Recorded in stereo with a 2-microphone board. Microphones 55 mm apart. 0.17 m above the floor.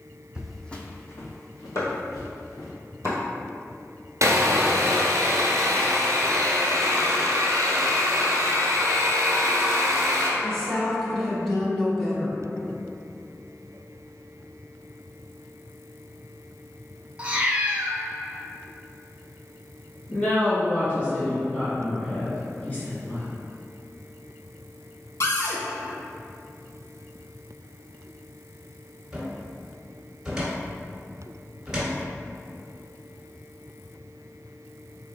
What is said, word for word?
South could have done no better. Now what is the button you have? Is that one?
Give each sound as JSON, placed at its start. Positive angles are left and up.
{"t": 0.3, "sound": "footsteps", "side_deg": -10, "distance_m": 0.5}
{"t": 1.8, "sound": "chopping", "side_deg": 70, "distance_m": 1.3}
{"t": 4.2, "sound": "sawing", "side_deg": -65, "distance_m": 0.9}
{"t": 10.4, "sound": "a woman speaking", "side_deg": 5, "distance_m": 1.0}
{"t": 17.2, "sound": "a cat meowing", "side_deg": -25, "distance_m": 0.6}
{"t": 20.1, "sound": "a woman speaking", "side_deg": 20, "distance_m": 1.7}
{"t": 25.2, "sound": "a cupboard door", "side_deg": 55, "distance_m": 0.5}
{"t": 29.1, "sound": "a cupboard door", "side_deg": -10, "distance_m": 1.4}